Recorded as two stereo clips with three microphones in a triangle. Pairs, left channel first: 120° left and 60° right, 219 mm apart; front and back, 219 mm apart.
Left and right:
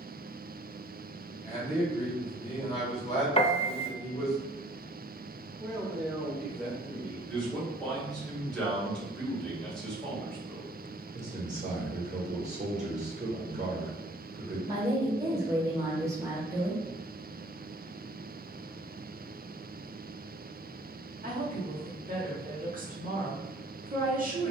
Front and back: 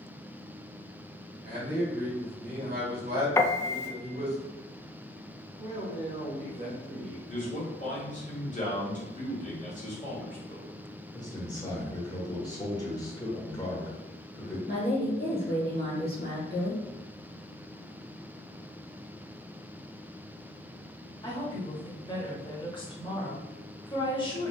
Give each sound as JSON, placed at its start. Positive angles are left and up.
{"t": 1.4, "sound": "a man speaking", "azimuth_deg": 170, "distance_m": 1.7}
{"t": 3.4, "sound": "a piano", "azimuth_deg": 75, "distance_m": 0.5}
{"t": 5.6, "sound": "a man speaking", "azimuth_deg": -145, "distance_m": 1.5}
{"t": 7.3, "sound": "a man speaking", "azimuth_deg": 35, "distance_m": 1.7}
{"t": 11.1, "sound": "a man speaking", "azimuth_deg": -55, "distance_m": 1.3}
{"t": 14.7, "sound": "a woman speaking", "azimuth_deg": 10, "distance_m": 1.6}
{"t": 21.2, "sound": "a woman speaking", "azimuth_deg": -55, "distance_m": 1.0}